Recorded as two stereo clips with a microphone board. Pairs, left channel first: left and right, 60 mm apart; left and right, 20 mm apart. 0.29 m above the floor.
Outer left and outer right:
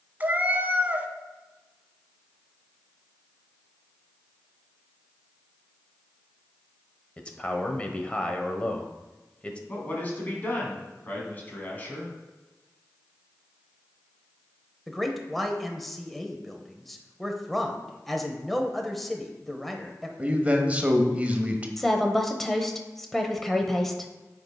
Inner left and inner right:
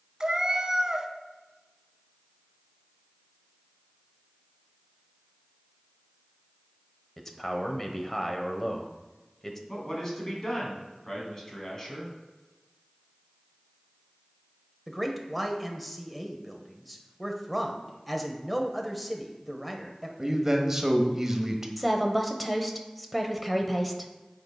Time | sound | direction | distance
0.2 | a cat meowing | 30° right (ahead or behind) | 0.7 m
7.2 | a man speaking | 20° left (ahead or behind) | 1.0 m
9.7 | a man speaking | 25° left (ahead or behind) | 2.5 m
14.9 | a man speaking | centre (ahead or behind) | 0.9 m
20.2 | a man speaking | 25° right (ahead or behind) | 1.1 m
21.8 | a woman speaking | 5° left (ahead or behind) | 0.9 m